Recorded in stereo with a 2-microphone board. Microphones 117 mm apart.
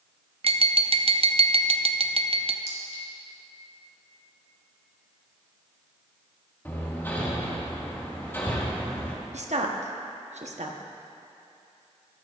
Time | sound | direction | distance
0.4 | tapping | 55° right (ahead or behind) | 0.5 m
2.7 | a clink | 70° left (ahead or behind) | 3.5 m
6.7 | hammering | 20° left (ahead or behind) | 1.7 m
9.3 | a woman speaking | 75° right (ahead or behind) | 1.0 m